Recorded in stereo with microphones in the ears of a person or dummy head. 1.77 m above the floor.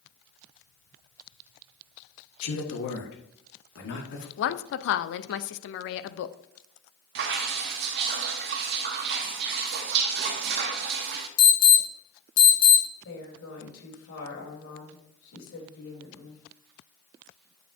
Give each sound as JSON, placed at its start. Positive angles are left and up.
{"t": 2.4, "sound": "a man speaking", "side_deg": 65, "distance_m": 1.2}
{"t": 4.4, "sound": "a woman speaking", "side_deg": 65, "distance_m": 0.6}
{"t": 7.2, "sound": "dripping", "side_deg": -60, "distance_m": 0.9}
{"t": 11.4, "sound": "an alarm", "side_deg": 40, "distance_m": 3.0}
{"t": 13.1, "sound": "a woman speaking", "side_deg": 85, "distance_m": 3.5}